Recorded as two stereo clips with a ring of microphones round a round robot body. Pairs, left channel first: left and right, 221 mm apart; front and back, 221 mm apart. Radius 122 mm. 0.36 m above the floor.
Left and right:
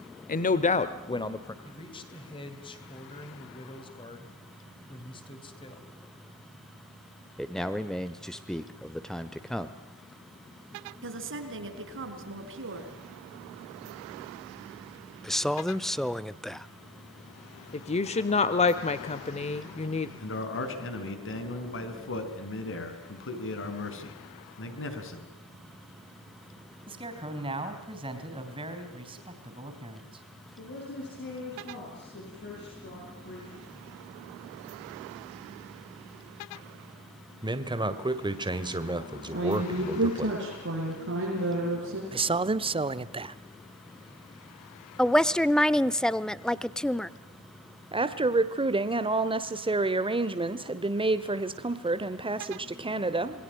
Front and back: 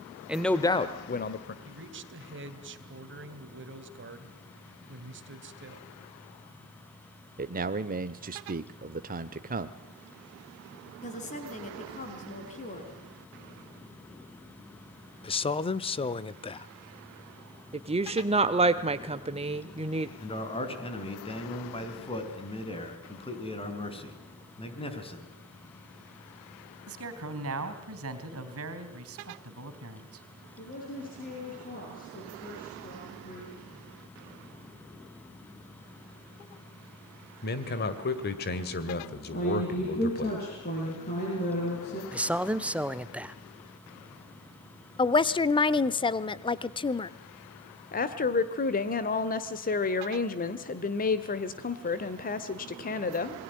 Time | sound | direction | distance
0.3 | a man speaking | 100° left | 1.2 m
1.6 | a man speaking | 160° left | 3 m
7.4 | a man speaking | 175° left | 1.0 m
11.0 | a woman speaking | 60° right | 4.5 m
15.2 | a man speaking | 5° left | 0.9 m
17.7 | a woman speaking | 135° left | 1.0 m
20.2 | a man speaking | 65° left | 5 m
26.9 | a man speaking | 160° right | 3.5 m
30.6 | a woman speaking | 50° left | 7.5 m
37.4 | a man speaking | 25° right | 2 m
39.3 | a woman speaking | 55° right | 7.5 m
42.1 | a man speaking | 105° right | 0.9 m
45.0 | a woman speaking | 10° left | 0.8 m
47.9 | a woman speaking | 35° right | 1.3 m